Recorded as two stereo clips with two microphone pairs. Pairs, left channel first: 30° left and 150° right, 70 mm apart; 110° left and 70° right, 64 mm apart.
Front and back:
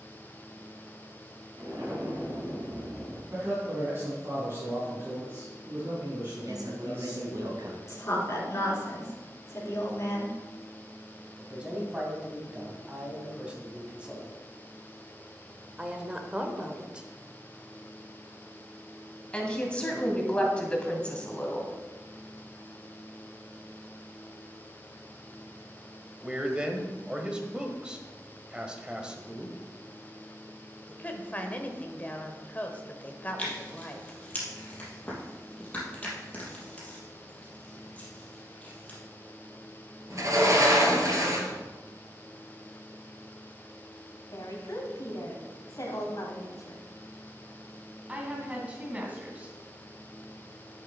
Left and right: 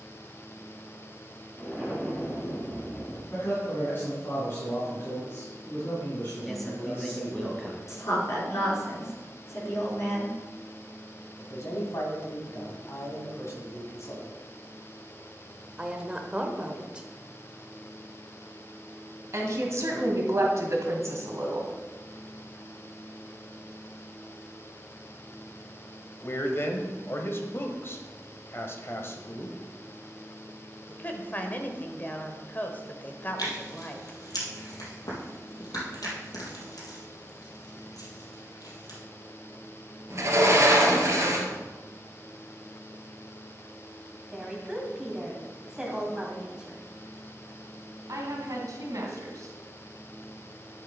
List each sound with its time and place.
1.6 s an explosion: 175° left, 5 m
3.3 s a man speaking: 160° left, 3 m
6.4 s a man speaking: 160° right, 2.5 m
7.9 s a woman speaking: 80° left, 3.5 m
11.4 s a man speaking: 140° left, 2.5 m
15.8 s a woman speaking: 110° right, 1.0 m
19.3 s a woman speaking: 40° right, 2 m
26.2 s a man speaking: 140° left, 1.5 m
30.9 s a woman speaking: 80° left, 1.1 m
33.4 s tearing paper: 105° left, 3.5 m
40.1 s a sliding door: 110° right, 2.5 m
44.3 s a woman speaking: 10° left, 2.5 m
48.1 s a woman speaking: 80° right, 2.5 m